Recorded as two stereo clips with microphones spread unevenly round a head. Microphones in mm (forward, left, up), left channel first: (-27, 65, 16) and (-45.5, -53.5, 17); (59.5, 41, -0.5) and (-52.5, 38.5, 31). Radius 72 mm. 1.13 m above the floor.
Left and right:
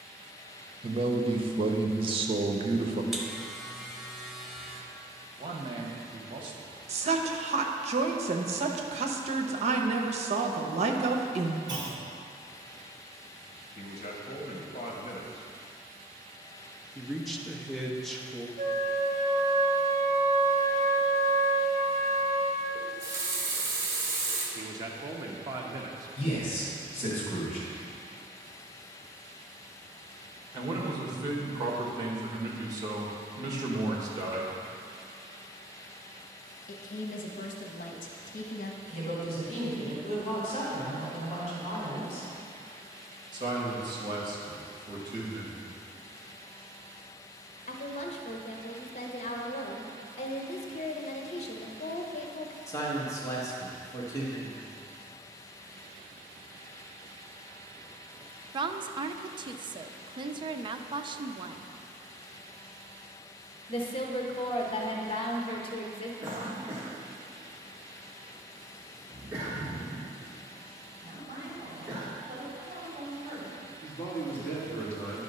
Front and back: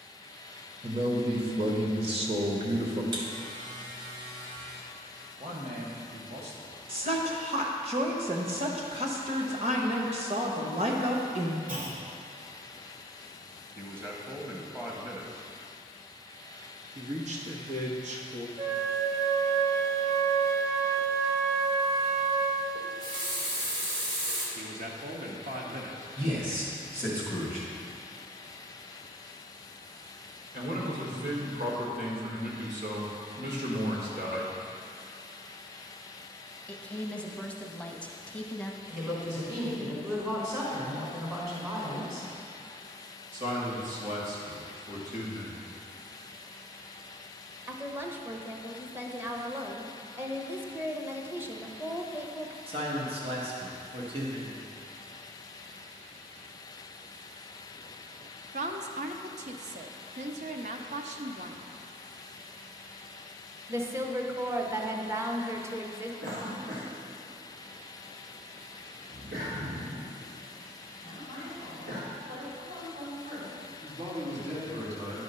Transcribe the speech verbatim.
The melody flooding is so beautiful. One man was such hot joints and such custards I never saw the like of in. He was at home in five minutes. He reached the hedge for. He was at home in five minutes. Yes, said Scrooge. And when it was a fit and proper thing for him to do so, Mister Morris died. It came as a burst of light, taken up. He looked as a demon in a blue hot supper and like a bunch of violets. Silence last for two minutes. After lunch, for example, he spent an hour alone, and in this period of meditation, the whole faithful. Silence lasted for two minutes. Brahms Arnica Tooth Soap, cleanser and mouthwash in one. The silver cord that had bound her to existence. His body was dead for a time.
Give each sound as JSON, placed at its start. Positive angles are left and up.
{"t": 0.8, "sound": "a man speaking", "azimuth_deg": -130, "distance_m": 1.0}
{"t": 3.1, "sound": "a buzzer", "azimuth_deg": 175, "distance_m": 1.0}
{"t": 5.4, "sound": "a man speaking", "azimuth_deg": -135, "distance_m": 1.4}
{"t": 6.9, "sound": "a woman speaking", "azimuth_deg": -125, "distance_m": 1.0}
{"t": 11.7, "sound": "a clunk", "azimuth_deg": -150, "distance_m": 1.3}
{"t": 13.8, "sound": "a man speaking", "azimuth_deg": 105, "distance_m": 1.4}
{"t": 16.9, "sound": "a man speaking", "azimuth_deg": 170, "distance_m": 1.2}
{"t": 18.6, "sound": "a flute", "azimuth_deg": -150, "distance_m": 2.0}
{"t": 22.8, "sound": "a running tap", "azimuth_deg": -160, "distance_m": 2.5}
{"t": 24.6, "sound": "a man speaking", "azimuth_deg": -155, "distance_m": 0.8}
{"t": 26.2, "sound": "a man speaking", "azimuth_deg": 120, "distance_m": 1.7}
{"t": 30.5, "sound": "a man speaking", "azimuth_deg": -155, "distance_m": 1.7}
{"t": 36.7, "sound": "a woman speaking", "azimuth_deg": 80, "distance_m": 0.8}
{"t": 38.9, "sound": "a woman speaking", "azimuth_deg": 120, "distance_m": 2.5}
{"t": 43.3, "sound": "a man speaking", "azimuth_deg": -150, "distance_m": 2.0}
{"t": 47.7, "sound": "a woman speaking", "azimuth_deg": 105, "distance_m": 1.0}
{"t": 52.7, "sound": "a man speaking", "azimuth_deg": 145, "distance_m": 1.4}
{"t": 58.5, "sound": "a woman speaking", "azimuth_deg": -145, "distance_m": 0.5}
{"t": 63.7, "sound": "a woman speaking", "azimuth_deg": 110, "distance_m": 0.9}
{"t": 66.2, "sound": "a cough", "azimuth_deg": -165, "distance_m": 1.3}
{"t": 71.0, "sound": "a woman speaking", "azimuth_deg": -150, "distance_m": 3.0}
{"t": 73.8, "sound": "a man speaking", "azimuth_deg": 155, "distance_m": 3.0}